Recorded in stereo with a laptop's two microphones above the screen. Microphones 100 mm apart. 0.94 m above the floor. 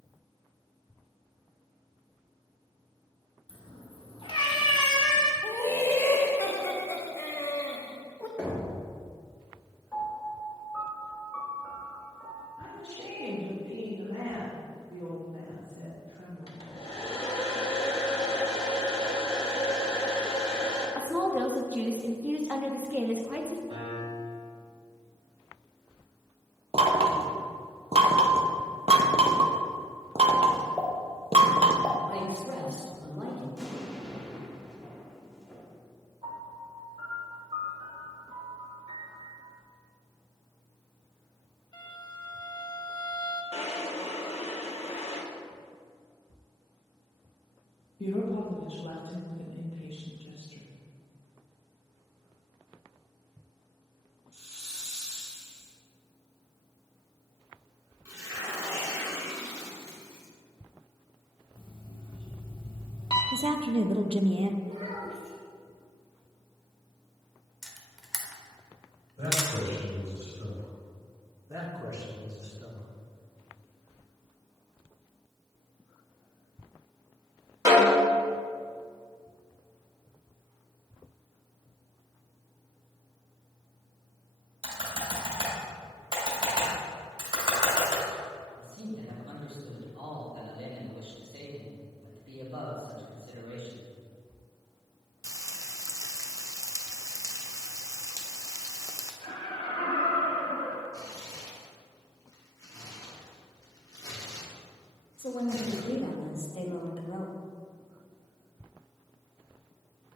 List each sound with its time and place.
3.5 s a cat meowing: 60° left (ahead or behind), 1.7 m; by 5.3 s 35° left (ahead or behind), 1.4 m
5.4 s laughter: 20° left (ahead or behind), 0.7 m
8.4 s knocking: 15° right (ahead or behind), 2.5 m
9.9 s a piano: 15° left (ahead or behind), 2.5 m
12.6 s a woman speaking: 55° right (ahead or behind), 2 m
16.5 s a hair dryer: 65° left (ahead or behind), 1.3 m
20.9 s a woman speaking: 15° right (ahead or behind), 1.0 m
23.7 s a piano: 55° right (ahead or behind), 2.5 m
26.7 s knocking: 65° right (ahead or behind), 0.5 m
30.8 s a pop: 10° right (ahead or behind), 0.8 m
32.1 s a man speaking: 25° right (ahead or behind), 1.3 m
33.6 s an explosion: 5° left (ahead or behind), 0.9 m
36.2 s a piano: 70° right (ahead or behind), 1.9 m
41.7 s a violin: 45° left (ahead or behind), 0.7 m
43.5 s a drawer: 80° left, 0.8 m
48.0 s a woman speaking: 70° left (ahead or behind), 0.9 m
54.3 s a hiss: 85° right, 1.1 m
58.0 s tearing paper: 25° right (ahead or behind), 2.5 m
61.5 s an alarm clock: 50° left (ahead or behind), 0.9 m
63.3 s a woman speaking: 65° right (ahead or behind), 0.5 m
64.6 s a child speaking: 85° right, 1.3 m
67.6 s a camera shutter: centre (ahead or behind), 0.7 m
69.2 s a man speaking: 80° right, 2.5 m
71.5 s a man speaking: 30° right (ahead or behind), 2 m
77.7 s a snare drum: 35° right (ahead or behind), 1.8 m
84.6 s typing on a keyboard: 55° right (ahead or behind), 2.5 m
88.6 s a man speaking: 65° right (ahead or behind), 1.9 m
95.2 s frying: 30° right (ahead or behind), 0.5 m
99.2 s laughter: 55° left (ahead or behind), 1.4 m
100.9 s tearing paper: 30° left (ahead or behind), 0.9 m
105.2 s a woman speaking: 60° left (ahead or behind), 1.2 m